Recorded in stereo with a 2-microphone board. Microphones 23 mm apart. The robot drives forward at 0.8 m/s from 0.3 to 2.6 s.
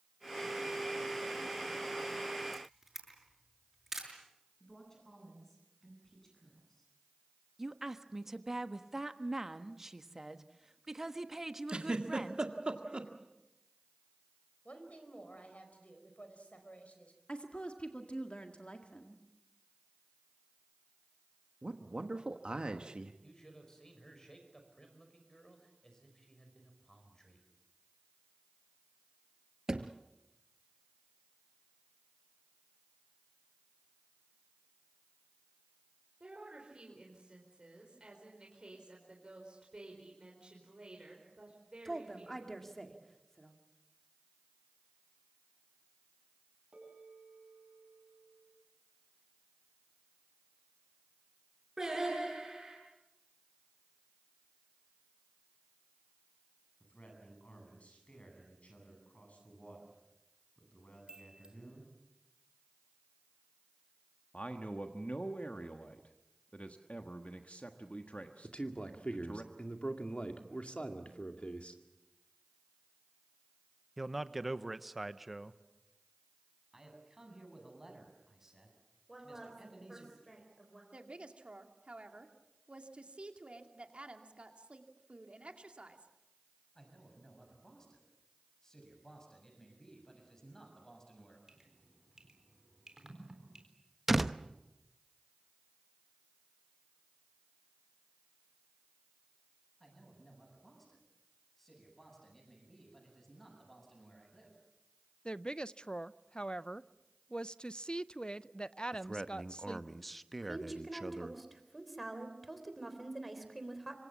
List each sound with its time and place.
2.5 s a camera shutter: 10° right (ahead or behind), 6.5 m
4.6 s a woman speaking: 15° left (ahead or behind), 10 m
7.6 s a woman speaking: 15° right (ahead or behind), 1.3 m
11.7 s a giggle: 45° right (ahead or behind), 1.8 m
14.7 s a woman speaking: 85° left, 4.5 m
17.3 s a woman speaking: 55° left (ahead or behind), 1.8 m
21.6 s a man speaking: 45° right (ahead or behind), 1.2 m
23.2 s a man speaking: 25° left (ahead or behind), 5.5 m
29.7 s a thud: 25° right (ahead or behind), 1.3 m
36.2 s a woman speaking: 45° right (ahead or behind), 4.5 m
41.9 s a woman speaking: 10° left (ahead or behind), 3 m
46.7 s a bell: 45° right (ahead or behind), 7 m
51.8 s singing: 20° right (ahead or behind), 8.5 m
56.8 s a man speaking: 75° left (ahead or behind), 8 m
61.1 s a chime: 30° right (ahead or behind), 1.5 m
64.3 s a man speaking: 85° left, 1.3 m
68.4 s a man speaking: 60° left (ahead or behind), 2 m
74.0 s a man speaking: 5° right (ahead or behind), 1.0 m
76.7 s a man speaking: 20° right (ahead or behind), 6.5 m
79.1 s a woman speaking: 5° left (ahead or behind), 5 m
80.9 s a woman speaking: 55° right (ahead or behind), 2.5 m
86.8 s a man speaking: 25° left (ahead or behind), 6 m
91.5 s dripping: 30° right (ahead or behind), 4 m
94.1 s a door slam: 10° right (ahead or behind), 0.7 m
99.8 s a man speaking: 20° left (ahead or behind), 8 m
105.2 s a woman speaking: 40° left (ahead or behind), 0.5 m
108.9 s a man speaking: 5° left (ahead or behind), 0.9 m
110.4 s a woman speaking: centre (ahead or behind), 3.5 m